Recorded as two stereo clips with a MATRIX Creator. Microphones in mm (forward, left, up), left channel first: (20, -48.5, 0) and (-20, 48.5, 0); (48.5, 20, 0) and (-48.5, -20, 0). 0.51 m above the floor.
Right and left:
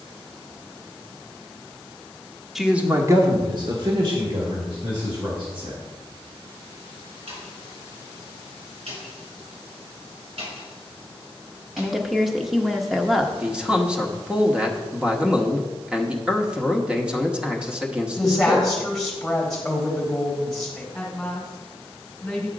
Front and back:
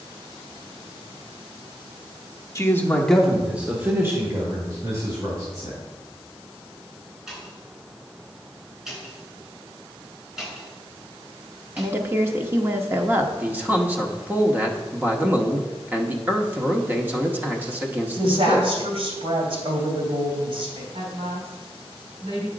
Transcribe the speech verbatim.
She is my governess, a finishing governess, Missus Rusk said. And it appears that he wins their love. These humps are pulled at by the moon, and the earth rotates on its axis against the sun. Disaster spreads over the golden state. At last, Lady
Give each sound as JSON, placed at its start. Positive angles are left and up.
{"t": 2.5, "sound": "a man speaking", "azimuth_deg": 30, "distance_m": 0.9}
{"t": 7.3, "sound": "a pop", "azimuth_deg": 115, "distance_m": 3.5}
{"t": 11.8, "sound": "a woman speaking", "azimuth_deg": -160, "distance_m": 0.7}
{"t": 13.4, "sound": "a man speaking", "azimuth_deg": 170, "distance_m": 0.9}
{"t": 18.2, "sound": "a woman speaking", "azimuth_deg": -150, "distance_m": 3.0}
{"t": 20.9, "sound": "a woman speaking", "azimuth_deg": -150, "distance_m": 3.0}